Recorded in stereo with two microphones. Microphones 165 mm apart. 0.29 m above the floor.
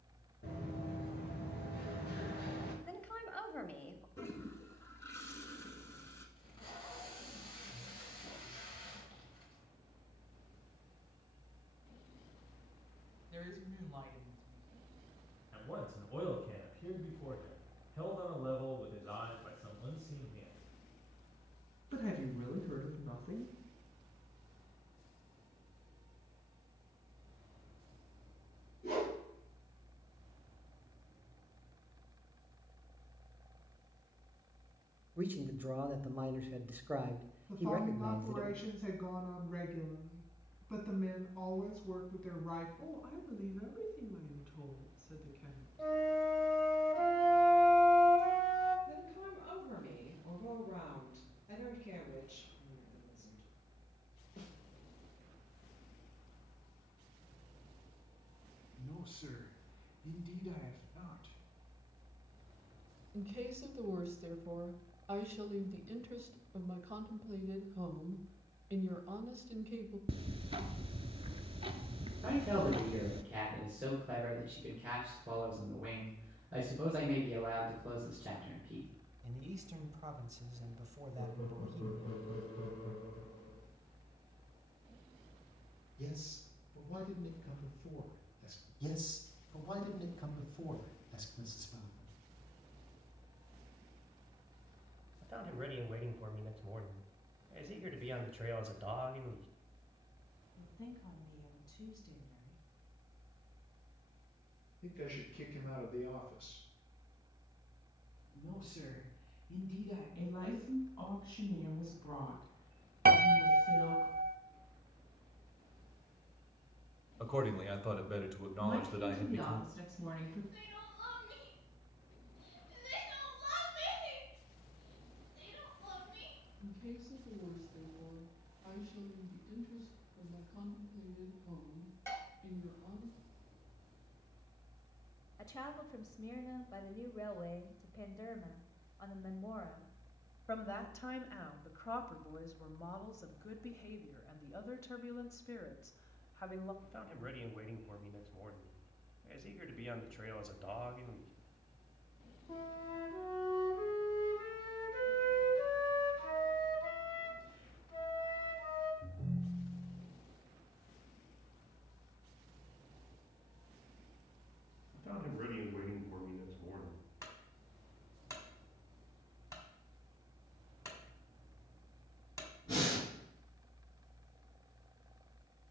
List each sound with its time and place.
0.4 s running footsteps: 85° left, 4 m
2.9 s a woman speaking: 10° left (ahead or behind), 1.1 m
4.2 s a toilet flushing: 15° left (ahead or behind), 1.1 m
6.4 s tape being pulled: 30° left (ahead or behind), 3 m
13.3 s a woman speaking: 15° right (ahead or behind), 1.5 m
15.5 s a man speaking: 15° left (ahead or behind), 2 m
21.9 s a woman speaking: 40° left (ahead or behind), 2 m
28.8 s a whoosh: 80° left, 6.5 m
35.2 s a man speaking: 10° right (ahead or behind), 0.9 m
37.5 s a woman speaking: 5° left (ahead or behind), 2.5 m
42.8 s a woman speaking: 15° left (ahead or behind), 3 m
45.8 s a flute: centre (ahead or behind), 1.5 m
48.9 s a woman speaking: 50° left (ahead or behind), 5.5 m
54.4 s a snare drum: 50° left (ahead or behind), 4.5 m
58.8 s a man speaking: 35° left (ahead or behind), 2 m
63.1 s a woman speaking: 15° right (ahead or behind), 1.1 m
70.1 s ticking: 35° right (ahead or behind), 0.6 m
72.2 s a man speaking: 10° right (ahead or behind), 4 m
79.2 s a man speaking: 25° right (ahead or behind), 1.0 m
81.2 s laughter: 35° left (ahead or behind), 2.5 m
86.0 s a man speaking: 65° left (ahead or behind), 4.5 m
88.8 s a man speaking: 30° left (ahead or behind), 2 m
95.2 s a man speaking: 10° right (ahead or behind), 1.1 m
100.6 s a woman speaking: 25° left (ahead or behind), 3 m
104.8 s a man speaking: 80° left, 5.5 m
108.3 s a man speaking: 55° left (ahead or behind), 3 m
110.2 s a woman speaking: 30° left (ahead or behind), 2.5 m
113.0 s a piano: 65° right (ahead or behind), 0.5 m
117.2 s a man speaking: 5° right (ahead or behind), 1.3 m
118.6 s a woman speaking: 15° left (ahead or behind), 4 m
120.5 s crying: 85° left, 4 m
126.6 s a woman speaking: 20° left (ahead or behind), 5 m
132.1 s dishes clattering: 15° left (ahead or behind), 2.5 m
135.4 s a woman speaking: 20° left (ahead or behind), 1.0 m
140.5 s a woman speaking: 15° left (ahead or behind), 1.1 m
146.8 s a man speaking: 5° left (ahead or behind), 1.4 m
152.5 s a flute: 30° left (ahead or behind), 2 m
159.0 s a ringtone: 35° left (ahead or behind), 2.5 m
164.9 s a man speaking: 70° left (ahead or behind), 4.5 m
167.2 s a clunk: 20° left (ahead or behind), 2 m
172.7 s breathing: 25° left (ahead or behind), 5 m